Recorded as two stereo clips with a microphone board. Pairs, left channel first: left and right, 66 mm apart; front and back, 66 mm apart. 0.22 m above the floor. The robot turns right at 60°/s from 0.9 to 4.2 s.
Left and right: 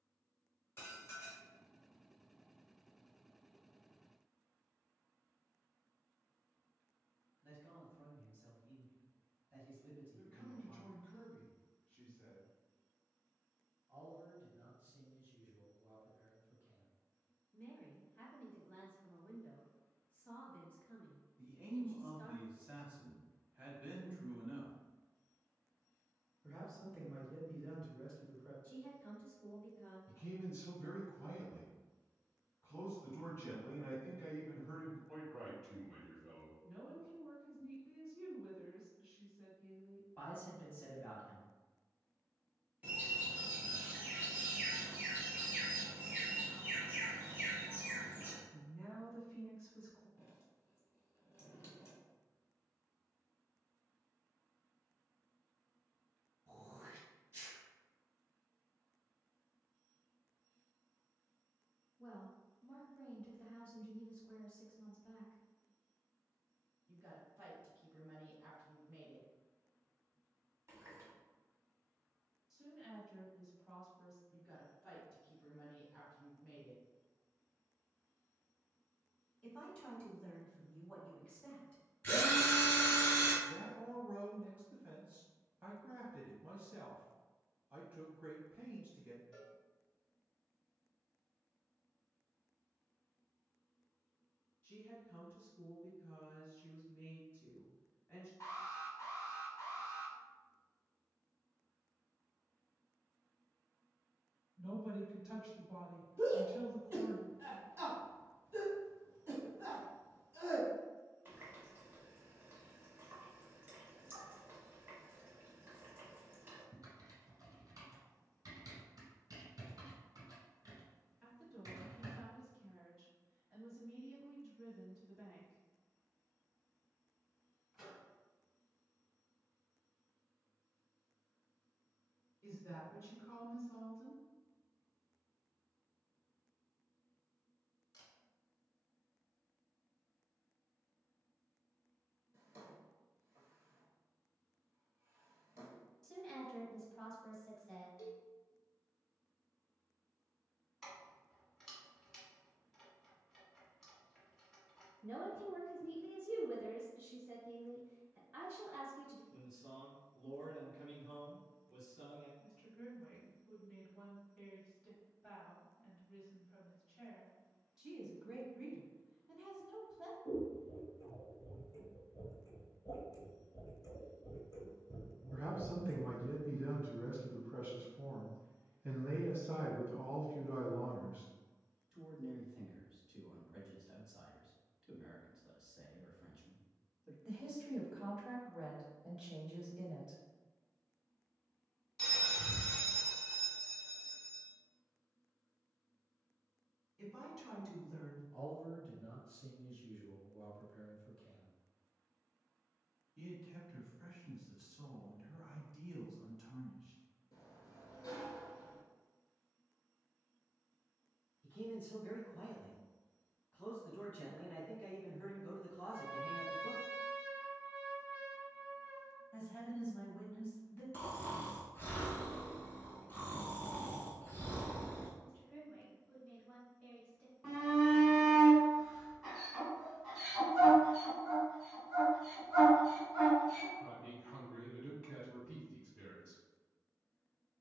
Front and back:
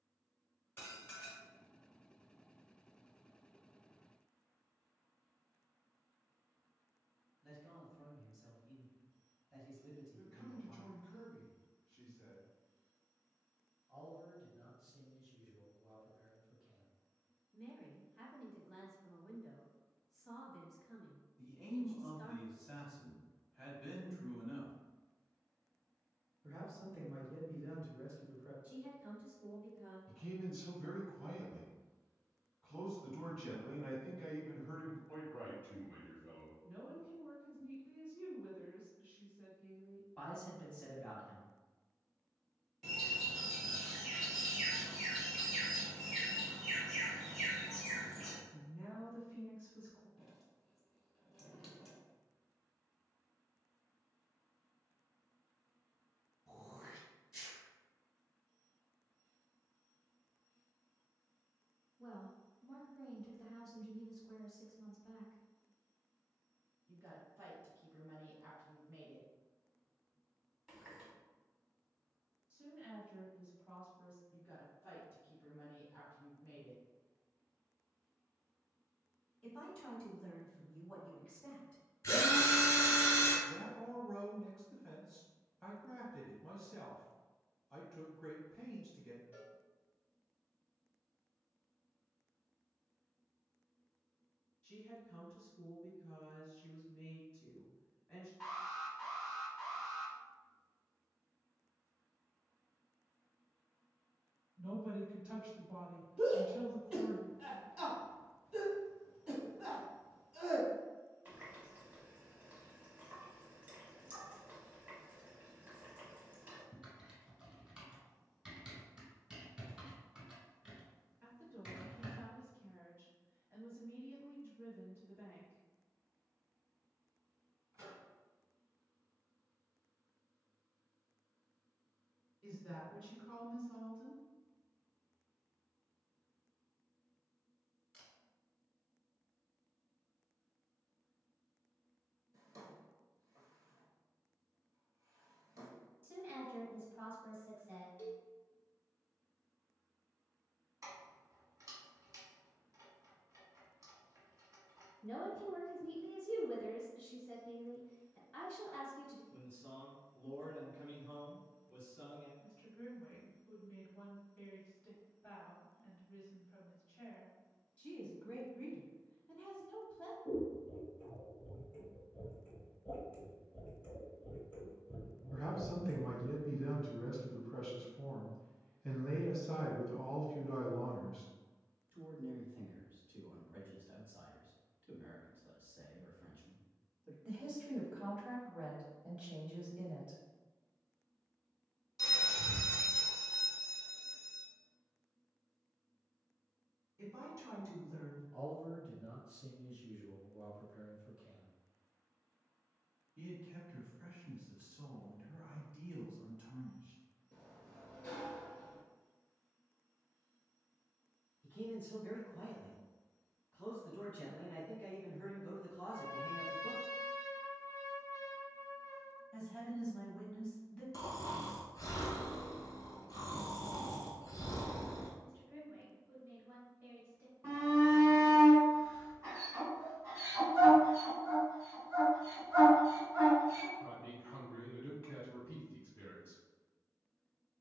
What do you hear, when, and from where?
0.8 s dishes clattering: 45° left, 1.3 m; by 1.4 s 80° left, 1.3 m
7.4 s a man speaking: 95° right, 1.4 m
10.2 s a man speaking: 65° left, 1.5 m
13.9 s a man speaking: 100° right, 1.1 m
17.5 s a woman speaking: 80° left, 1.0 m
21.4 s a man speaking: 95° right, 1.2 m
26.4 s a man speaking: 175° left, 1.5 m
28.6 s a woman speaking: 135° left, 1.1 m
30.1 s a man speaking: 80° left, 1.9 m
35.1 s a man speaking: 10° left, 1.4 m
36.6 s a woman speaking: 155° right, 1.3 m
40.2 s a man speaking: 60° left, 1.2 m
42.8 s a bird: 85° right, 0.9 m
48.5 s a woman speaking: 155° left, 1.6 m
50.2 s dripping: 90° left, 2.0 m
56.5 s throat clearing: 105° right, 2.0 m
62.0 s a woman speaking: 75° left, 1.0 m
66.9 s a woman speaking: 140° right, 1.4 m
70.7 s a running tap: 100° right, 1.2 m
72.5 s a woman speaking: 155° right, 1.0 m
74.3 s a woman speaking: 30° left, 1.9 m
79.4 s a woman speaking: 40° left, 1.1 m
82.0 s a drill: 35° left, 1.1 m
83.4 s a man speaking: 70° right, 1.0 m
89.3 s a cowbell: 25° left, 1.8 m
94.6 s a woman speaking: 65° left, 1.6 m
98.4 s an alarm: 80° left, 1.3 m
104.6 s a woman speaking: 155° right, 1.0 m
106.2 s a shout: 115° right, 1.7 m
111.2 s a running tap: 130° right, 0.8 m
116.7 s typing on a keyboard: 105° right, 1.3 m
121.2 s a woman speaking: 175° right, 1.1 m
127.7 s a microwave: 175° right, 1.9 m
132.4 s a woman speaking: 85° left, 1.5 m
137.9 s a camera shutter: 80° left, 1.0 m
142.3 s a drawer: 145° right, 1.1 m
146.0 s a woman speaking: 170° left, 1.0 m
148.0 s a cowbell: 60° left, 0.8 m
150.8 s keys jangling: 175° left, 1.3 m
155.0 s a woman speaking: 70° right, 1.0 m
159.3 s a man speaking: 160° right, 1.7 m
162.4 s a woman speaking: 20° left, 0.9 m
167.8 s a woman speaking: 25° right, 0.9 m
170.2 s scissors: 70° left, 1.1 m
175.3 s a man speaking: 80° right, 1.1 m
181.9 s a man speaking: 155° right, 1.1 m
187.2 s a woman speaking: 140° right, 1.0 m
192.0 s a bell: 10° left, 0.8 m
197.0 s a woman speaking: 170° right, 1.6 m
198.3 s a man speaking: 145° left, 1.0 m
203.2 s a man speaking: 165° right, 1.1 m
207.3 s a sliding door: 75° left, 1.0 m
211.4 s a man speaking: 45° left, 1.3 m
215.8 s a trumpet: 20° right, 0.7 m
219.3 s a woman speaking: 60° left, 1.3 m
220.9 s snoring: 30° left, 0.6 m
225.2 s a woman speaking: 155° left, 1.5 m
227.4 s a shout: straight behind, 1.9 m
233.8 s a man speaking: 30° left, 1.7 m